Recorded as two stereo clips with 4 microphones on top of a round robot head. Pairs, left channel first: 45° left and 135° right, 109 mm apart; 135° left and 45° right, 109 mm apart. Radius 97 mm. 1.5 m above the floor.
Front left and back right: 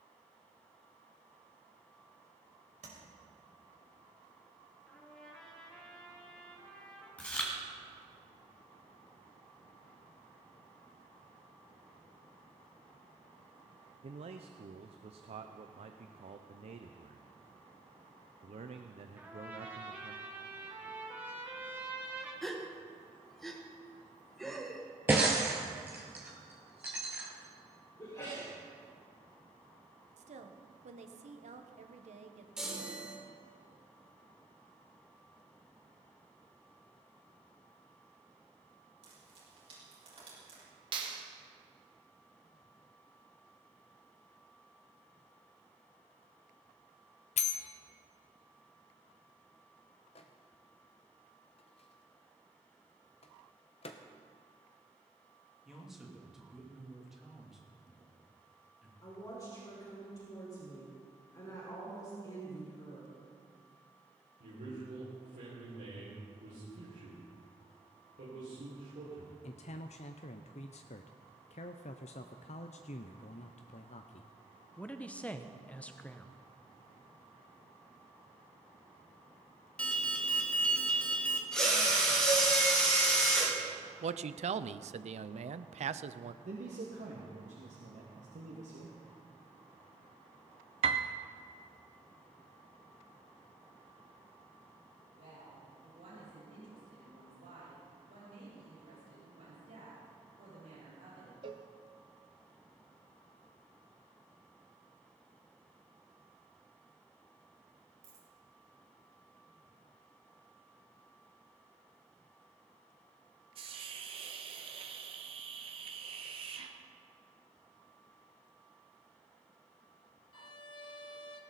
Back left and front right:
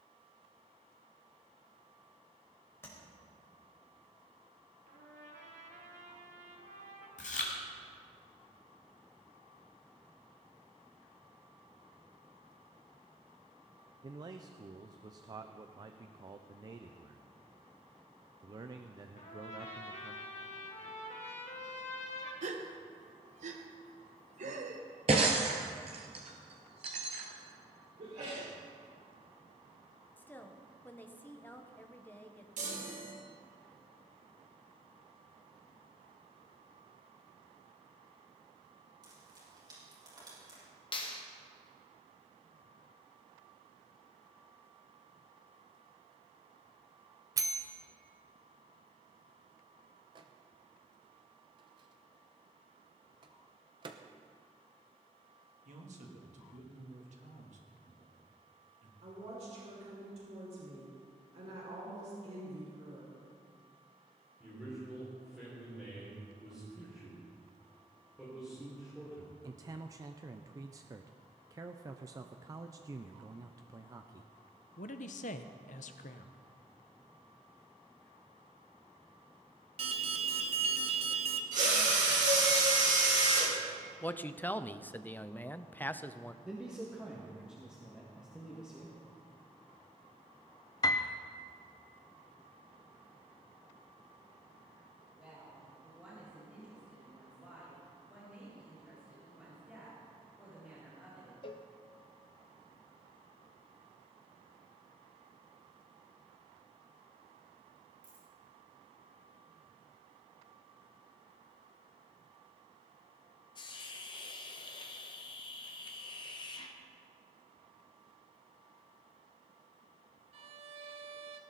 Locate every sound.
2.8 s tapping: 155° right, 4.5 m
4.9 s a trumpet: 40° right, 2.5 m
7.2 s chewing: 120° left, 1.9 m
14.0 s a man speaking: 100° right, 0.6 m
19.2 s a trumpet: 150° left, 3 m
22.4 s a gasp: 45° right, 1.5 m
25.1 s breaking glass: 65° right, 1.8 m
28.0 s a sneeze: 20° right, 5.5 m
30.2 s a woman speaking: 150° right, 1.3 m
32.6 s a chime: 50° right, 3.5 m
39.0 s frying: 100° right, 6 m
40.9 s a clap: straight behind, 2.0 m
47.4 s a bell: 20° left, 0.9 m
50.1 s a microwave: 5° left, 0.8 m
55.6 s a man speaking: 50° right, 3 m
59.0 s a woman speaking: 15° right, 5.5 m
64.4 s a man speaking: 130° right, 5.5 m
69.4 s a man speaking: 20° left, 0.6 m
74.8 s a man speaking: 125° left, 0.7 m
79.8 s an alarm: 35° right, 1.4 m
81.5 s a drill: 40° right, 5.5 m
84.0 s a man speaking: 150° right, 0.6 m
86.4 s a man speaking: 125° right, 2 m
90.8 s a piano: 170° right, 0.5 m
95.1 s a woman speaking: 125° right, 8.5 m
101.4 s a cowbell: straight behind, 0.7 m
108.0 s a dropped coin: 120° right, 4 m
113.5 s a hiss: 175° right, 1.0 m
120.3 s a violin: 5° right, 0.6 m